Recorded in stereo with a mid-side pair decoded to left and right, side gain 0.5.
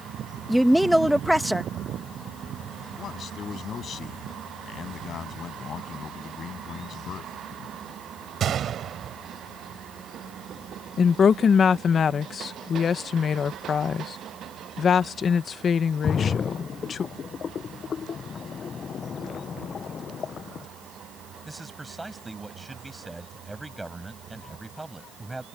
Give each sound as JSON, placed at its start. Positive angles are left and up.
{"t": 0.5, "sound": "a woman speaking", "azimuth_deg": 5}
{"t": 3.0, "sound": "a man speaking", "azimuth_deg": 55}
{"t": 8.4, "sound": "a gunshot", "azimuth_deg": -50}
{"t": 11.0, "sound": "a woman speaking", "azimuth_deg": 50}
{"t": 16.0, "sound": "a splash", "azimuth_deg": 50}
{"t": 21.4, "sound": "a man speaking", "azimuth_deg": -5}